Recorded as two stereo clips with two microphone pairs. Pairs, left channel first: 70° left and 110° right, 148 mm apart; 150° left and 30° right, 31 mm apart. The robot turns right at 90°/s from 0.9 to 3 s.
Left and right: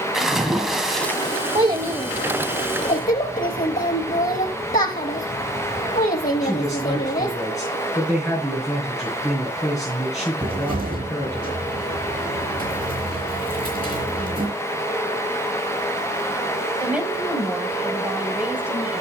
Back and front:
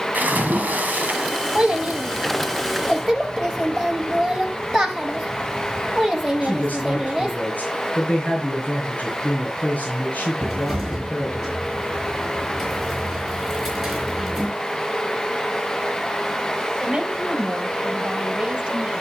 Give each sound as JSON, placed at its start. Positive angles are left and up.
{"t": 0.1, "sound": "a splash", "azimuth_deg": -25, "distance_m": 1.7}
{"t": 1.6, "sound": "a child speaking", "azimuth_deg": -70, "distance_m": 0.8}
{"t": 6.4, "sound": "a man speaking", "azimuth_deg": 165, "distance_m": 3.0}
{"t": 10.4, "sound": "a cupboard door", "azimuth_deg": -120, "distance_m": 3.5}
{"t": 16.8, "sound": "a woman speaking", "azimuth_deg": -40, "distance_m": 1.4}